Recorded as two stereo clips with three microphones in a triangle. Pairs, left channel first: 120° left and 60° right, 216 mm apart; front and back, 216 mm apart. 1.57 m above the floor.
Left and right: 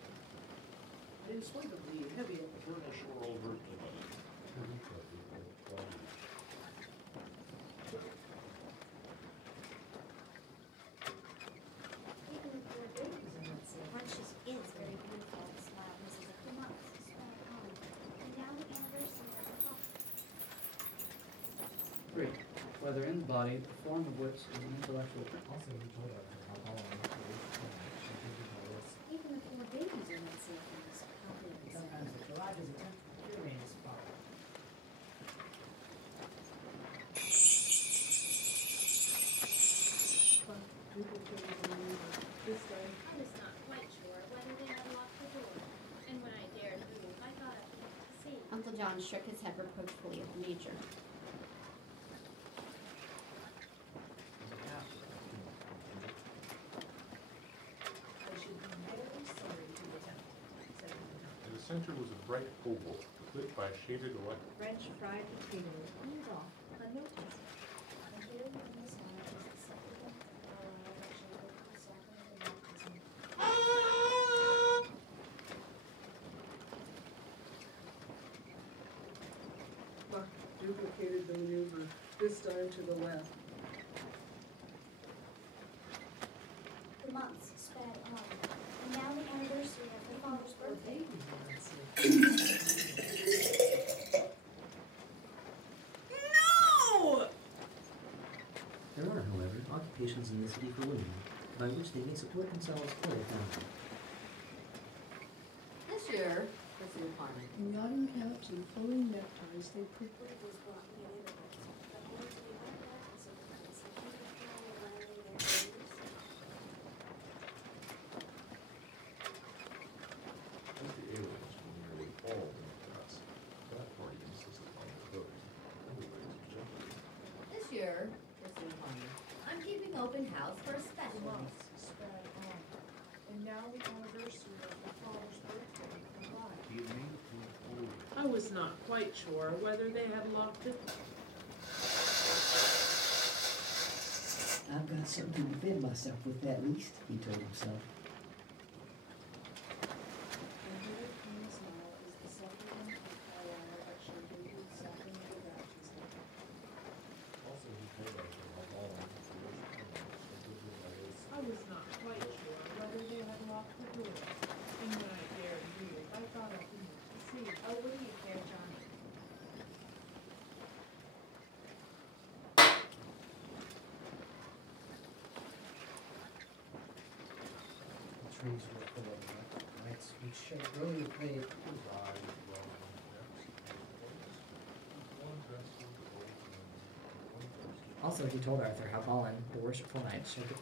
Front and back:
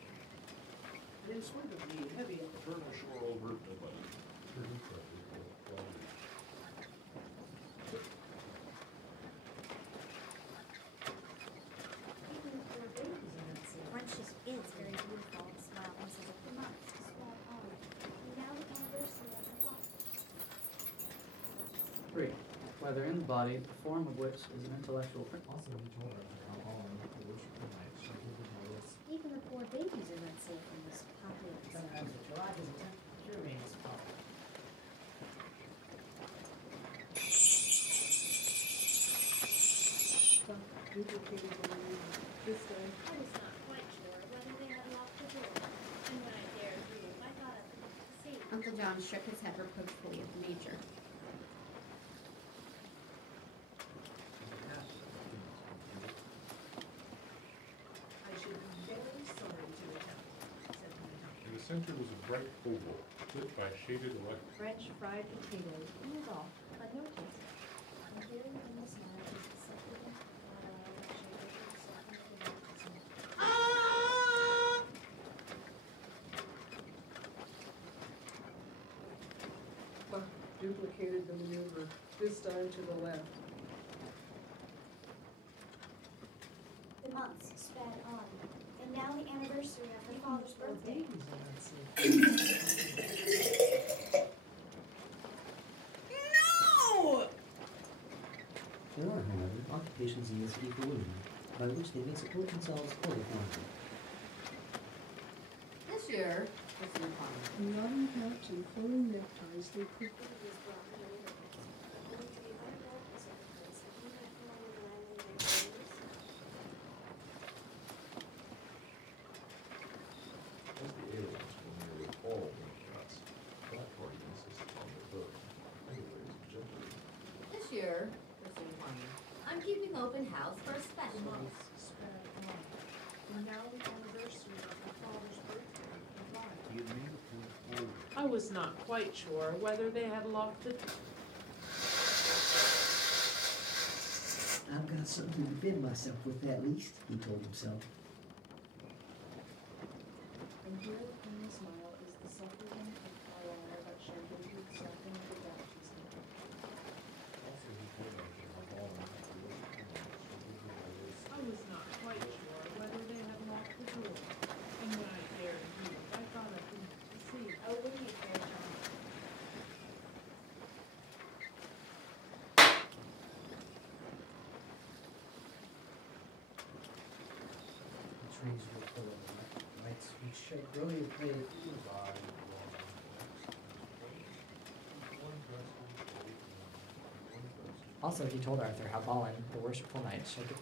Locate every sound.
1.2 s a man speaking: straight ahead, 1.2 m; by 2.4 s 80° right, 1.0 m
2.5 s a man speaking: 75° left, 0.8 m
4.5 s a man speaking: 20° right, 1.6 m
7.9 s dishes clattering: 40° left, 0.7 m
12.3 s a woman speaking: 15° right, 1.4 m
13.9 s a woman speaking: 75° left, 0.6 m
16.4 s a woman speaking: 80° right, 1.1 m
18.8 s keys jangling: 105° right, 0.7 m
22.1 s a man speaking: 75° left, 0.9 m
25.5 s a man speaking: 65° left, 1.5 m
29.1 s a woman speaking: 75° left, 0.8 m
31.7 s a man speaking: 20° right, 1.7 m
37.1 s a drill: 25° right, 1.7 m
40.5 s a woman speaking: 45° left, 0.7 m
43.0 s a woman speaking: 130° left, 0.8 m
48.5 s a woman speaking: 10° right, 0.5 m
54.4 s a man speaking: 40° left, 1.2 m
58.2 s a woman speaking: 20° right, 1.6 m
61.5 s a man speaking: straight ahead, 0.6 m
64.6 s a woman speaking: 95° right, 0.5 m
68.1 s a woman speaking: 25° right, 1.6 m
73.4 s a scream: 10° right, 0.9 m
80.1 s a woman speaking: 85° right, 0.8 m
87.0 s a woman speaking: 55° left, 1.4 m
90.1 s a woman speaking: 55° right, 1.2 m
92.0 s a splash: 100° right, 0.7 m
96.1 s a shout: 40° right, 0.6 m
99.0 s a man speaking: 55° right, 0.6 m
105.9 s a woman speaking: 45° right, 0.9 m
107.6 s a woman speaking: 150° left, 0.7 m
110.2 s a woman speaking: 60° left, 1.3 m
115.4 s tape being pulled: 110° left, 1.0 m
120.8 s a man speaking: 60° right, 1.0 m
127.5 s a woman speaking: 70° left, 1.1 m
131.1 s a woman speaking: 15° right, 1.4 m
136.7 s a man speaking: 155° left, 0.9 m
138.2 s a woman speaking: 90° right, 0.6 m
140.9 s crumpling: 20° right, 1.9 m
144.7 s a man speaking: 5° right, 0.9 m
150.6 s a woman speaking: 95° left, 0.7 m
157.4 s a man speaking: 35° right, 0.6 m
161.3 s a woman speaking: 70° left, 1.1 m
167.6 s a woman speaking: 25° right, 1.4 m
172.6 s a clap: 90° left, 0.6 m
178.2 s a man speaking: 25° right, 1.5 m
181.5 s a man speaking: 125° left, 1.0 m
188.0 s a man speaking: 85° right, 0.5 m